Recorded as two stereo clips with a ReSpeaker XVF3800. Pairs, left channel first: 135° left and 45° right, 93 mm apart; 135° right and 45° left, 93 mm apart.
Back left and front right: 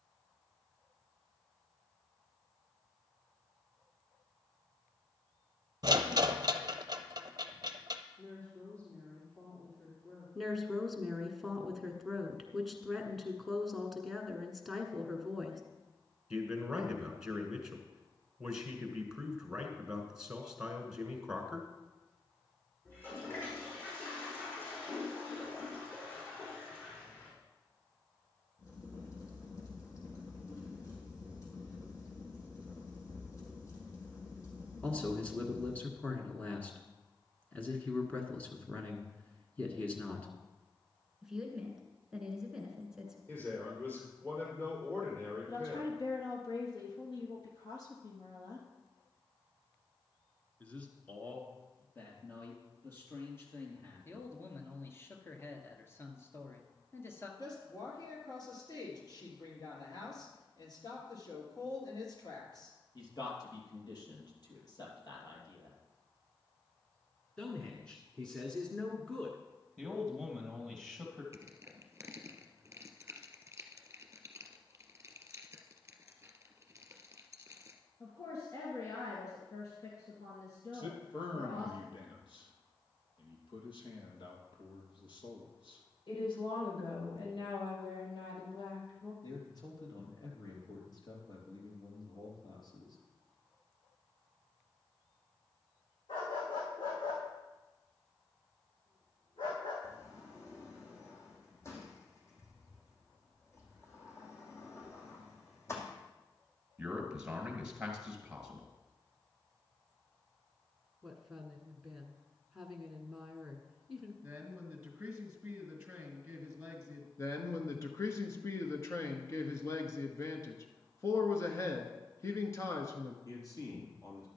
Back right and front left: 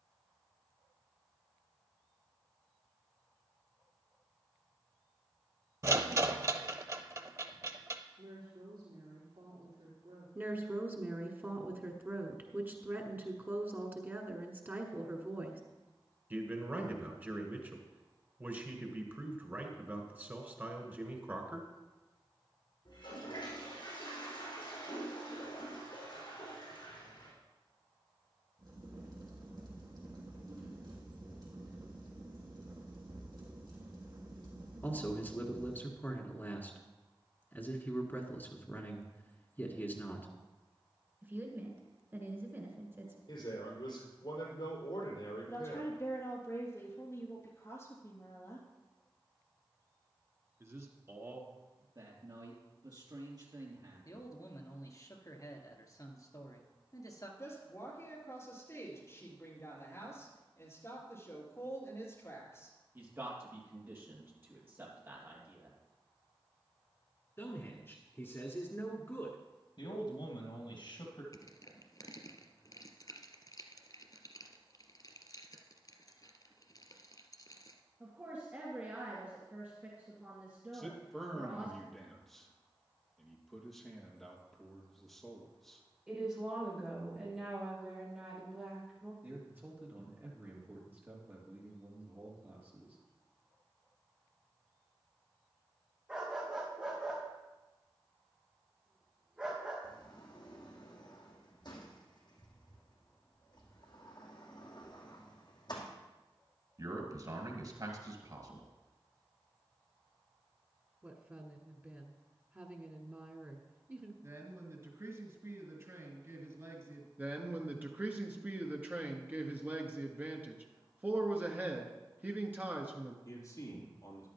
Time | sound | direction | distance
5.8 | a rattle | 5° right | 0.7 m
8.2 | a woman speaking | 65° left | 4.5 m
10.3 | a woman speaking | 45° left | 1.2 m
16.3 | a man speaking | 25° left | 1.6 m
22.9 | a toilet flushing | 160° right | 6 m
28.6 | a crack | 85° left | 3 m
34.8 | a man speaking | 175° right | 1.6 m
41.2 | a woman speaking | 30° left | 1.6 m
43.3 | a man speaking | 160° right | 5 m
45.5 | a woman speaking | 170° left | 3.5 m
50.6 | a man speaking | 75° left | 1.5 m
52.0 | a man speaking | 75° left | 3 m
54.0 | a man speaking | 170° right | 1.8 m
57.4 | a woman speaking | 170° left | 4 m
63.0 | a man speaking | 105° left | 3.5 m
67.4 | a man speaking | 155° right | 1.3 m
69.8 | a man speaking | 140° right | 3 m
71.3 | crushing | 100° right | 1.1 m
78.0 | a woman speaking | 110° left | 2 m
80.7 | a man speaking | 135° left | 3 m
86.1 | a woman speaking | 125° left | 6 m
89.2 | a man speaking | 110° left | 3 m
96.1 | a dog barking | 125° left | 4 m
99.8 | a sliding door | 165° right | 2 m
106.8 | a man speaking | 30° left | 2 m
111.0 | a woman speaking | 30° left | 1.1 m
114.2 | a man speaking | 25° left | 2 m
117.2 | a man speaking | 105° left | 1.4 m
123.2 | a man speaking | straight behind | 3.5 m